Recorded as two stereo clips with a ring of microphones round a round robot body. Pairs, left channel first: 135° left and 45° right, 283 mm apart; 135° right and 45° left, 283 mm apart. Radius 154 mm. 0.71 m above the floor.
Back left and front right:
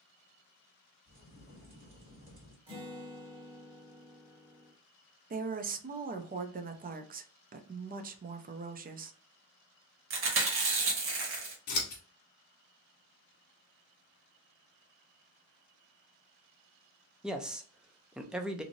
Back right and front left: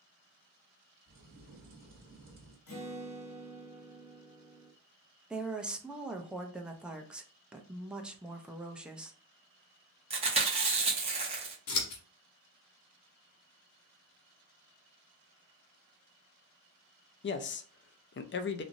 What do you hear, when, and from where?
1.1 s a crack: 5° right, 1.8 m
2.7 s a guitar: 120° right, 1.3 m
5.3 s a woman speaking: 40° right, 0.5 m
10.1 s chewing: 20° right, 1.2 m
11.7 s scissors: 175° right, 1.0 m
17.2 s a man speaking: 130° right, 0.5 m